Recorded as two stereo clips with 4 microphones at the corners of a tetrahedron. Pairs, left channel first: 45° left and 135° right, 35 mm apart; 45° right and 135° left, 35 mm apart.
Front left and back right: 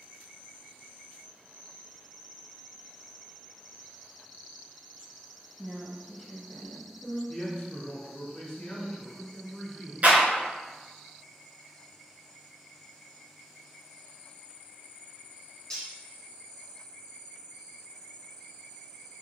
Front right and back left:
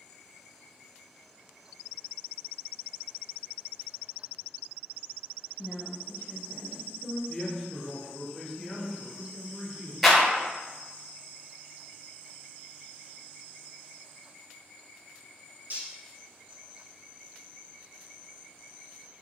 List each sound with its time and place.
5.6 s a woman speaking: 155° left, 1.9 m; by 7.2 s 140° left, 3 m
7.3 s a man speaking: 50° left, 1.2 m
10.0 s a clap: 145° right, 1.4 m
15.7 s cutlery clinking: 120° left, 1.6 m